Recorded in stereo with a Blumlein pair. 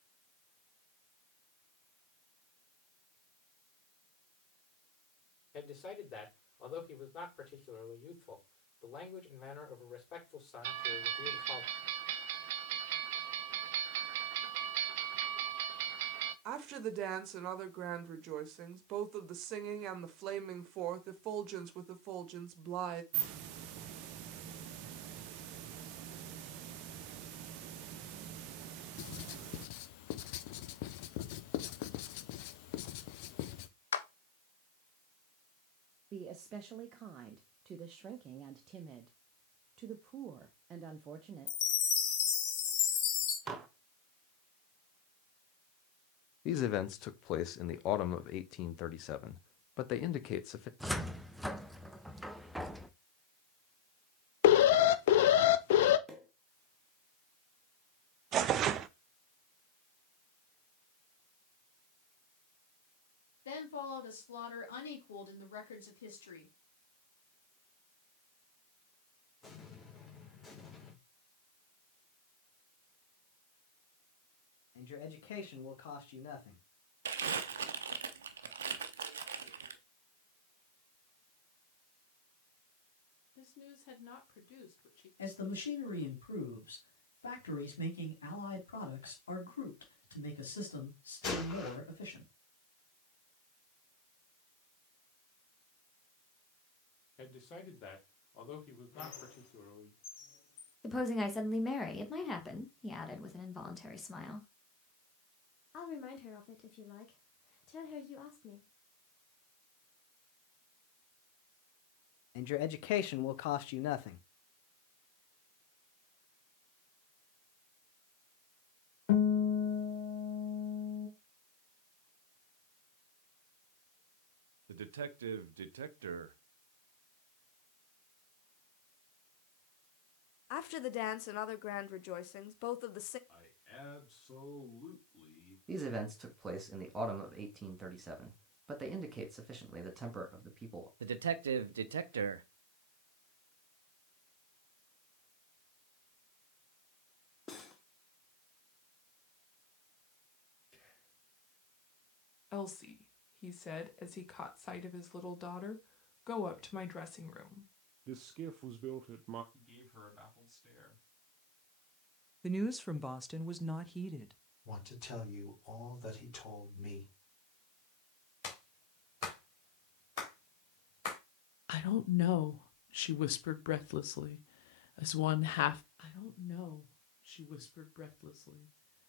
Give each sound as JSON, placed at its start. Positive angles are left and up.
{"t": 5.5, "sound": "a man speaking", "azimuth_deg": 30, "distance_m": 5.0}
{"t": 10.6, "sound": "a bell", "azimuth_deg": -55, "distance_m": 0.8}
{"t": 16.4, "sound": "a woman speaking", "azimuth_deg": -35, "distance_m": 1.4}
{"t": 23.1, "sound": "a hiss", "azimuth_deg": -45, "distance_m": 1.0}
{"t": 29.0, "sound": "writing", "azimuth_deg": 50, "distance_m": 0.7}
{"t": 33.9, "sound": "a clap", "azimuth_deg": 70, "distance_m": 0.7}
{"t": 36.1, "sound": "a woman speaking", "azimuth_deg": -25, "distance_m": 1.0}
{"t": 41.5, "sound": "a chime", "azimuth_deg": 45, "distance_m": 2.0}
{"t": 43.5, "sound": "dishes clattering", "azimuth_deg": -25, "distance_m": 1.1}
{"t": 46.5, "sound": "a man speaking", "azimuth_deg": 40, "distance_m": 0.9}
{"t": 50.8, "sound": "a cupboard door", "azimuth_deg": -5, "distance_m": 0.7}
{"t": 54.4, "sound": "an alarm", "azimuth_deg": 55, "distance_m": 0.6}
{"t": 56.1, "sound": "a pop", "azimuth_deg": 0, "distance_m": 2.0}
{"t": 58.3, "sound": "tearing paper", "azimuth_deg": -30, "distance_m": 0.6}
{"t": 63.5, "sound": "a woman speaking", "azimuth_deg": 65, "distance_m": 2.5}
{"t": 69.4, "sound": "an explosion", "azimuth_deg": 10, "distance_m": 3.5}
{"t": 74.8, "sound": "a man speaking", "azimuth_deg": 55, "distance_m": 2.0}
{"t": 77.0, "sound": "crumpling", "azimuth_deg": -65, "distance_m": 0.8}
{"t": 83.3, "sound": "a woman speaking", "azimuth_deg": 45, "distance_m": 2.5}
{"t": 85.2, "sound": "a man speaking", "azimuth_deg": 70, "distance_m": 3.0}
{"t": 91.2, "sound": "a gunshot", "azimuth_deg": 25, "distance_m": 4.5}
{"t": 97.2, "sound": "a man speaking", "azimuth_deg": 35, "distance_m": 3.0}
{"t": 98.9, "sound": "a squeak", "azimuth_deg": 45, "distance_m": 2.5}
{"t": 100.8, "sound": "a woman speaking", "azimuth_deg": 15, "distance_m": 1.8}
{"t": 105.7, "sound": "a woman speaking", "azimuth_deg": 35, "distance_m": 1.4}
{"t": 112.3, "sound": "a man speaking", "azimuth_deg": 50, "distance_m": 0.9}
{"t": 119.1, "sound": "a guitar", "azimuth_deg": 50, "distance_m": 2.0}
{"t": 124.7, "sound": "a man speaking", "azimuth_deg": -65, "distance_m": 0.7}
{"t": 130.5, "sound": "a woman speaking", "azimuth_deg": 45, "distance_m": 0.9}
{"t": 133.3, "sound": "a man speaking", "azimuth_deg": 20, "distance_m": 3.5}
{"t": 135.7, "sound": "a man speaking", "azimuth_deg": -20, "distance_m": 2.5}
{"t": 141.0, "sound": "a man speaking", "azimuth_deg": -65, "distance_m": 0.7}
{"t": 147.5, "sound": "cutlery clinking", "azimuth_deg": 20, "distance_m": 1.5}
{"t": 150.7, "sound": "whispering", "azimuth_deg": 10, "distance_m": 3.5}
{"t": 152.5, "sound": "a woman speaking", "azimuth_deg": 20, "distance_m": 1.7}
{"t": 158.1, "sound": "a man speaking", "azimuth_deg": -35, "distance_m": 0.7}
{"t": 159.5, "sound": "a man speaking", "azimuth_deg": 0, "distance_m": 5.0}
{"t": 162.4, "sound": "a woman speaking", "azimuth_deg": 0, "distance_m": 1.0}
{"t": 164.7, "sound": "a man speaking", "azimuth_deg": 35, "distance_m": 5.0}
{"t": 168.4, "sound": "a clap", "azimuth_deg": 45, "distance_m": 3.5}
{"t": 171.7, "sound": "a woman speaking", "azimuth_deg": 50, "distance_m": 0.8}
{"t": 176.0, "sound": "a woman speaking", "azimuth_deg": 35, "distance_m": 1.5}